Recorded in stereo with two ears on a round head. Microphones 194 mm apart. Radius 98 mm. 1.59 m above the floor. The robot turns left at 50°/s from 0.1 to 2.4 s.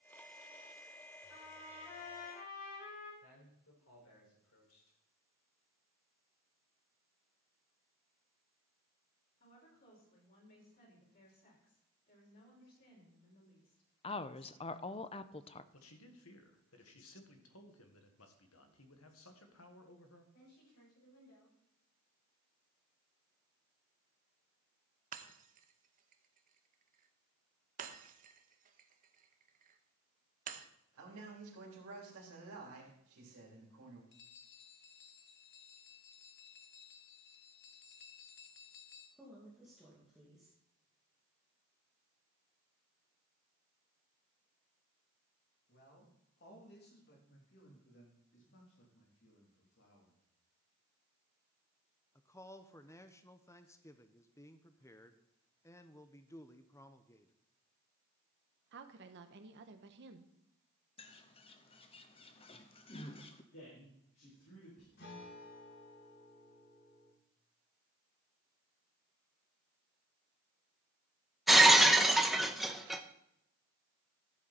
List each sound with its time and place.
1.3 s a trumpet: 170° right, 7.5 m; by 3.1 s 130° left, 7.5 m
3.2 s a man speaking: 70° left (ahead or behind), 5 m
9.4 s a woman speaking: 50° left (ahead or behind), 5.5 m
14.0 s a woman speaking: 25° left (ahead or behind), 0.6 m
15.7 s a man speaking: 65° left (ahead or behind), 1.7 m
20.3 s a woman speaking: 85° left, 7 m
25.1 s breaking glass: 40° right (ahead or behind), 0.9 m
31.0 s a man speaking: 75° right (ahead or behind), 3.5 m
34.1 s a bell: 55° left (ahead or behind), 1.1 m
39.2 s a woman speaking: centre (ahead or behind), 2.5 m
45.7 s a man speaking: 45° left (ahead or behind), 3 m
47.3 s a man speaking: 60° left (ahead or behind), 3.5 m
52.1 s a man speaking: 15° left (ahead or behind), 0.6 m
58.7 s a woman speaking: 50° right (ahead or behind), 1.0 m
61.0 s a bird: 25° left (ahead or behind), 0.8 m
63.5 s a man speaking: 75° left (ahead or behind), 6 m
65.0 s a guitar: 50° left (ahead or behind), 5 m
71.5 s breaking glass: centre (ahead or behind), 0.7 m